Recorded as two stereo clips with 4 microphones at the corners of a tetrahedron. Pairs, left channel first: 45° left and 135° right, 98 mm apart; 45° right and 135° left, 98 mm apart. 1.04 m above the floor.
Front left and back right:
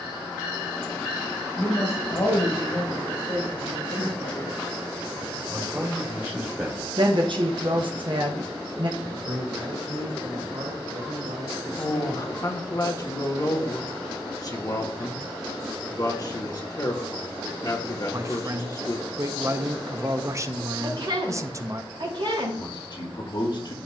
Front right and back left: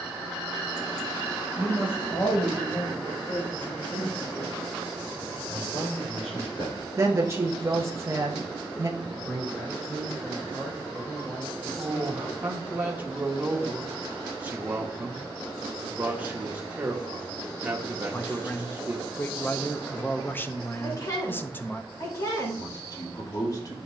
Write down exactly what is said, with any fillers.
You must always remember the fate of the Then the chief ghost said, Oh, I'm glad to go over. She welcomed, but she was terrified after that my first friend, great writer of all Russian land. I can. Listen to my... I can. What did you propose to?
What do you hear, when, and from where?
1.6 s a woman speaking: 10° right, 4 m; by 4.5 s 20° right, 5.5 m
5.5 s a man speaking: 60° right, 4 m
7.0 s a woman speaking: 165° right, 0.9 m
9.0 s a man speaking: 135° right, 3 m
11.8 s a man speaking: 70° left, 1.0 m
18.1 s a man speaking: 100° right, 0.6 m
20.8 s a woman speaking: 100° right, 3.5 m
22.6 s a man speaking: 5° left, 1.8 m